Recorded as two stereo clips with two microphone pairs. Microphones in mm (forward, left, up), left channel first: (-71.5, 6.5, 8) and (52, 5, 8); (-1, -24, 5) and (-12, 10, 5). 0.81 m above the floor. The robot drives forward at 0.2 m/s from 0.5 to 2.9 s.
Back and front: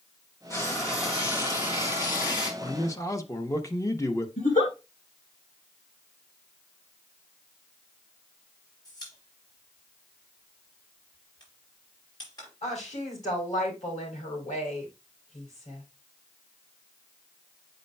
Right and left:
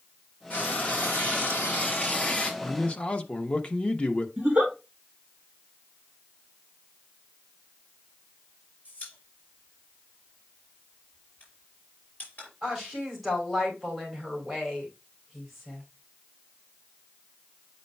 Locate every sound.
0.5 s frying: 115° right, 2.5 m; by 2.5 s 125° right, 2.5 m
2.6 s a man speaking: 115° right, 0.9 m; by 4.3 s 120° right, 1.0 m
4.4 s a giggle: 170° left, 3 m
8.8 s a pop: 125° right, 5 m
12.6 s a woman speaking: 165° right, 4 m